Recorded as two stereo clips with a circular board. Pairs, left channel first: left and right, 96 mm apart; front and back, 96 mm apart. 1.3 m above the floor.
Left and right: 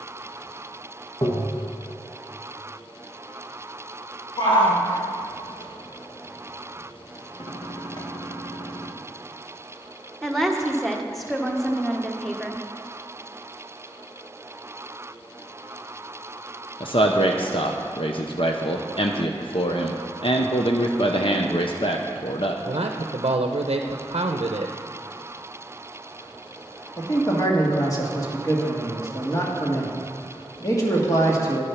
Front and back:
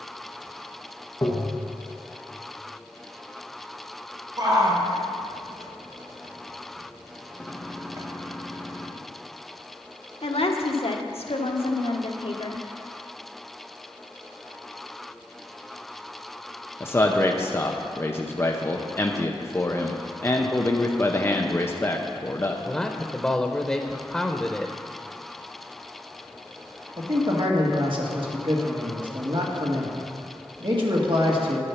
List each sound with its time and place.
1.2 s tapping: 55° left, 1.3 m
4.4 s a shout: 130° left, 1.6 m
7.4 s a gunshot: 85° left, 1.6 m
10.2 s a woman speaking: straight ahead, 1.1 m
16.8 s a man speaking: 65° left, 0.7 m
22.6 s a man speaking: 85° right, 0.6 m
27.0 s a man speaking: 145° left, 1.9 m